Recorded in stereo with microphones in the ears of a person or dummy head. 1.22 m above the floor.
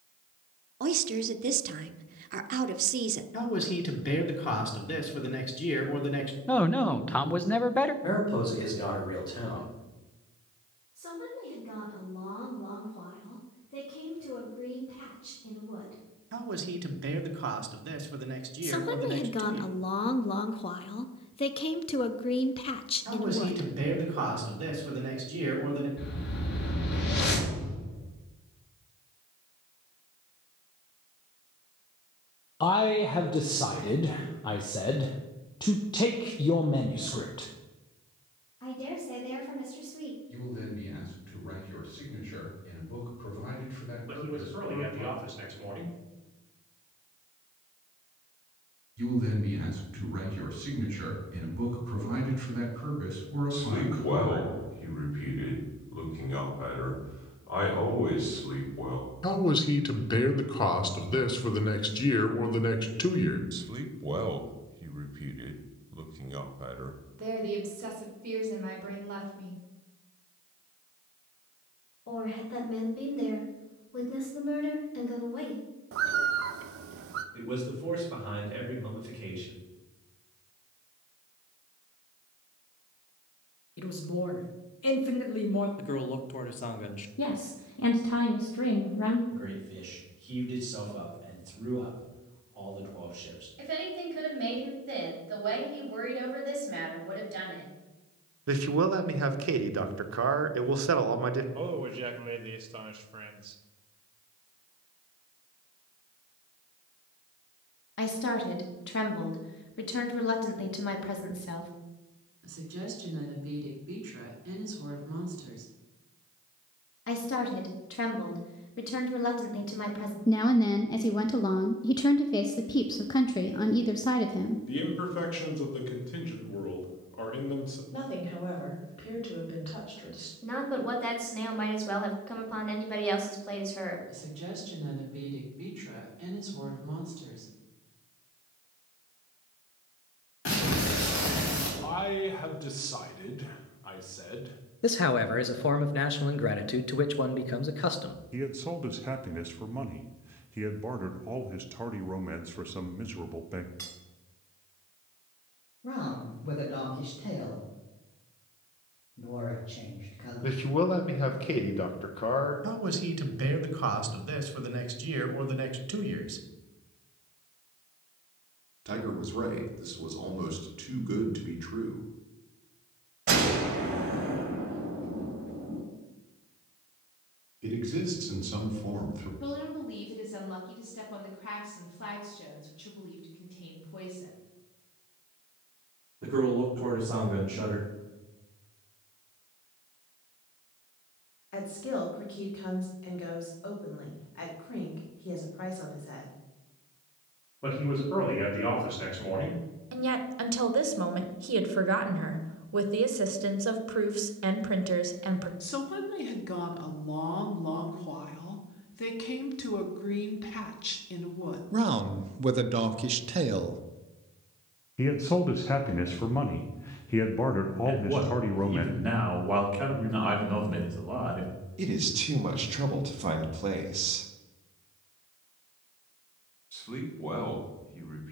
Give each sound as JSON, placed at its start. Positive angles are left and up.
{"t": 0.8, "sound": "a woman speaking", "side_deg": -45, "distance_m": 0.6}
{"t": 3.3, "sound": "a man speaking", "side_deg": 40, "distance_m": 1.2}
{"t": 6.5, "sound": "a man speaking", "side_deg": 10, "distance_m": 0.5}
{"t": 8.0, "sound": "a man speaking", "side_deg": 20, "distance_m": 2.5}
{"t": 10.9, "sound": "a woman speaking", "side_deg": 40, "distance_m": 2.0}
{"t": 16.3, "sound": "a man speaking", "side_deg": -60, "distance_m": 1.0}
{"t": 18.6, "sound": "a woman speaking", "side_deg": 30, "distance_m": 0.6}
{"t": 23.1, "sound": "a man speaking", "side_deg": -40, "distance_m": 4.0}
{"t": 26.0, "sound": "a whoosh", "side_deg": 60, "distance_m": 1.5}
{"t": 32.6, "sound": "a man speaking", "side_deg": 25, "distance_m": 0.6}
{"t": 38.6, "sound": "a woman speaking", "side_deg": 25, "distance_m": 1.9}
{"t": 40.3, "sound": "a man speaking", "side_deg": 65, "distance_m": 4.0}
{"t": 44.1, "sound": "a man speaking", "side_deg": -15, "distance_m": 4.5}
{"t": 49.0, "sound": "a man speaking", "side_deg": -60, "distance_m": 4.5}
{"t": 53.5, "sound": "a man speaking", "side_deg": 70, "distance_m": 4.0}
{"t": 59.2, "sound": "a man speaking", "side_deg": 25, "distance_m": 1.0}
{"t": 63.5, "sound": "a man speaking", "side_deg": -20, "distance_m": 0.8}
{"t": 67.2, "sound": "a woman speaking", "side_deg": -50, "distance_m": 3.0}
{"t": 72.1, "sound": "a woman speaking", "side_deg": 80, "distance_m": 4.0}
{"t": 75.9, "sound": "a bird", "side_deg": -70, "distance_m": 0.7}
{"t": 77.3, "sound": "a man speaking", "side_deg": -20, "distance_m": 5.0}
{"t": 83.8, "sound": "a man speaking", "side_deg": 75, "distance_m": 1.6}
{"t": 85.8, "sound": "a man speaking", "side_deg": 45, "distance_m": 0.9}
{"t": 87.2, "sound": "a woman speaking", "side_deg": 75, "distance_m": 1.1}
{"t": 89.3, "sound": "a man speaking", "side_deg": -20, "distance_m": 5.0}
{"t": 93.6, "sound": "a woman speaking", "side_deg": -55, "distance_m": 4.5}
{"t": 98.5, "sound": "a man speaking", "side_deg": -85, "distance_m": 0.8}
{"t": 101.5, "sound": "a man speaking", "side_deg": -25, "distance_m": 0.9}
{"t": 108.0, "sound": "a woman speaking", "side_deg": 70, "distance_m": 1.7}
{"t": 112.4, "sound": "a woman speaking", "side_deg": -70, "distance_m": 3.0}
{"t": 117.1, "sound": "a woman speaking", "side_deg": 75, "distance_m": 2.0}
{"t": 120.3, "sound": "a woman speaking", "side_deg": 20, "distance_m": 0.5}
{"t": 124.7, "sound": "a man speaking", "side_deg": 70, "distance_m": 2.0}
{"t": 127.9, "sound": "a woman speaking", "side_deg": 30, "distance_m": 3.0}
{"t": 130.4, "sound": "a woman speaking", "side_deg": 5, "distance_m": 1.9}
{"t": 134.1, "sound": "a woman speaking", "side_deg": -40, "distance_m": 4.0}
{"t": 140.4, "sound": "crumpling", "side_deg": 65, "distance_m": 1.9}
{"t": 141.8, "sound": "a man speaking", "side_deg": 20, "distance_m": 1.1}
{"t": 144.8, "sound": "a man speaking", "side_deg": 65, "distance_m": 0.8}
{"t": 148.3, "sound": "a man speaking", "side_deg": -10, "distance_m": 0.6}
{"t": 153.8, "sound": "cutlery clinking", "side_deg": 10, "distance_m": 1.2}
{"t": 155.8, "sound": "a man speaking", "side_deg": 40, "distance_m": 1.6}
{"t": 160.4, "sound": "a man speaking", "side_deg": 35, "distance_m": 1.0}
{"t": 162.6, "sound": "a man speaking", "side_deg": -75, "distance_m": 1.3}
{"t": 168.8, "sound": "a man speaking", "side_deg": -55, "distance_m": 1.5}
{"t": 173.3, "sound": "a gunshot", "side_deg": -55, "distance_m": 4.0}
{"t": 177.6, "sound": "a man speaking", "side_deg": -40, "distance_m": 2.5}
{"t": 179.4, "sound": "a woman speaking", "side_deg": 70, "distance_m": 1.9}
{"t": 186.2, "sound": "a man speaking", "side_deg": -40, "distance_m": 3.0}
{"t": 191.5, "sound": "a woman speaking", "side_deg": 65, "distance_m": 2.0}
{"t": 197.6, "sound": "a man speaking", "side_deg": 15, "distance_m": 2.5}
{"t": 199.9, "sound": "a woman speaking", "side_deg": -80, "distance_m": 1.1}
{"t": 205.6, "sound": "a woman speaking", "side_deg": 60, "distance_m": 1.4}
{"t": 211.7, "sound": "a man speaking", "side_deg": -30, "distance_m": 0.5}
{"t": 215.0, "sound": "a man speaking", "side_deg": 15, "distance_m": 0.5}
{"t": 217.8, "sound": "a man speaking", "side_deg": -5, "distance_m": 2.0}
{"t": 221.8, "sound": "a man speaking", "side_deg": -30, "distance_m": 1.1}
{"t": 226.7, "sound": "a man speaking", "side_deg": 10, "distance_m": 1.8}